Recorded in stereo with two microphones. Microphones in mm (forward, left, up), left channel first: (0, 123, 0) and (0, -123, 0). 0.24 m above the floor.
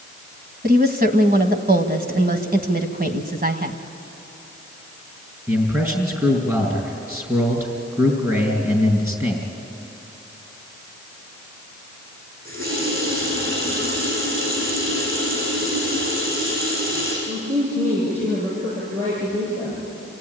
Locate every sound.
0.6 s a woman speaking: 35° right (ahead or behind), 1.4 m
5.5 s a man speaking: 10° right (ahead or behind), 4 m
12.4 s a running tap: 50° right (ahead or behind), 8.5 m
17.3 s a woman speaking: 60° right (ahead or behind), 7 m